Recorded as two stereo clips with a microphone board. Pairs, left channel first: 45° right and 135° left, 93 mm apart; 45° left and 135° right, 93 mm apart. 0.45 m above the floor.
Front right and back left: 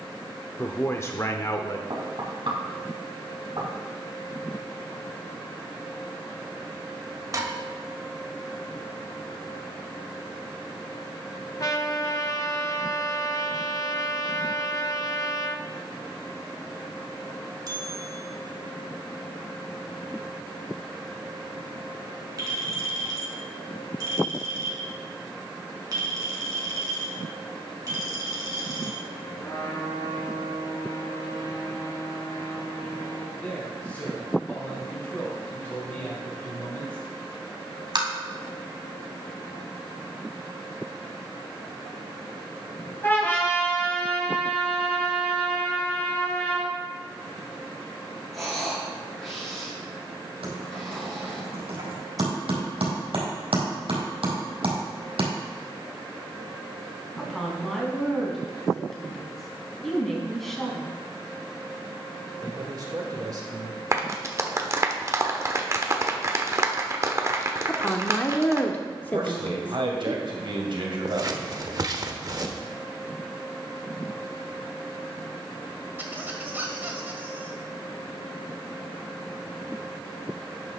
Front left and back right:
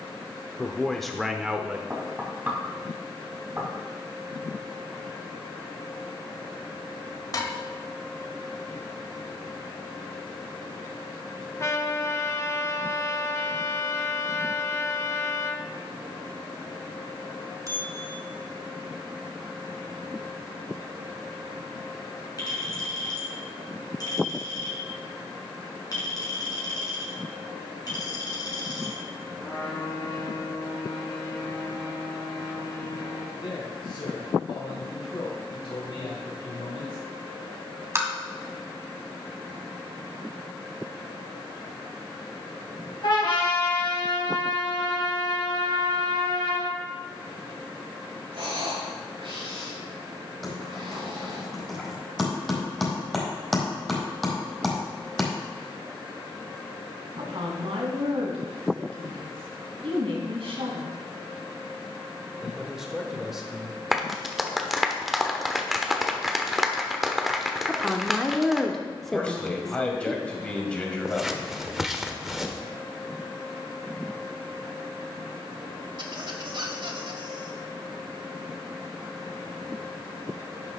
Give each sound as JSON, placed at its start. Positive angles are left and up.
{"t": 0.6, "sound": "a man speaking", "azimuth_deg": -10, "distance_m": 0.8}
{"t": 1.9, "sound": "knocking", "azimuth_deg": 155, "distance_m": 3.0}
{"t": 7.3, "sound": "dishes clattering", "azimuth_deg": 90, "distance_m": 1.3}
{"t": 11.6, "sound": "a trumpet", "azimuth_deg": -5, "distance_m": 0.9}
{"t": 17.6, "sound": "a bell", "azimuth_deg": 175, "distance_m": 2.0}
{"t": 22.4, "sound": "a clink", "azimuth_deg": 90, "distance_m": 3.5}
{"t": 29.4, "sound": "a trumpet", "azimuth_deg": 0, "distance_m": 3.0}
{"t": 33.4, "sound": "a man speaking", "azimuth_deg": 30, "distance_m": 5.0}
{"t": 38.0, "sound": "tapping", "azimuth_deg": 165, "distance_m": 2.0}
{"t": 43.0, "sound": "a trumpet", "azimuth_deg": 20, "distance_m": 3.0}
{"t": 48.3, "sound": "breathing", "azimuth_deg": -135, "distance_m": 6.0}
{"t": 50.4, "sound": "typing on a keyboard", "azimuth_deg": 135, "distance_m": 4.0}
{"t": 57.2, "sound": "a woman speaking", "azimuth_deg": -130, "distance_m": 3.0}
{"t": 62.4, "sound": "a man speaking", "azimuth_deg": 140, "distance_m": 1.5}
{"t": 63.9, "sound": "a clap", "azimuth_deg": 140, "distance_m": 1.1}
{"t": 67.7, "sound": "a woman speaking", "azimuth_deg": -35, "distance_m": 0.8}
{"t": 69.1, "sound": "a man speaking", "azimuth_deg": 120, "distance_m": 2.5}
{"t": 71.0, "sound": "scissors", "azimuth_deg": 140, "distance_m": 1.0}
{"t": 76.0, "sound": "a squeak", "azimuth_deg": -155, "distance_m": 1.5}